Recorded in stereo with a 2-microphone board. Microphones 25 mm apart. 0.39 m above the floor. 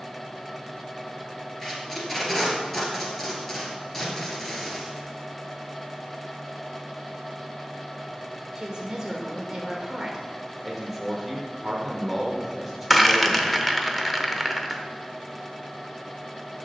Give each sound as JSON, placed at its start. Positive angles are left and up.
{"t": 1.6, "sound": "tape being pulled", "side_deg": 10, "distance_m": 1.9}
{"t": 4.0, "sound": "a microwave", "side_deg": 25, "distance_m": 3.5}
{"t": 8.6, "sound": "a woman speaking", "side_deg": -20, "distance_m": 1.0}
{"t": 10.6, "sound": "a man speaking", "side_deg": 5, "distance_m": 0.9}
{"t": 12.9, "sound": "a rattle", "side_deg": 5, "distance_m": 0.7}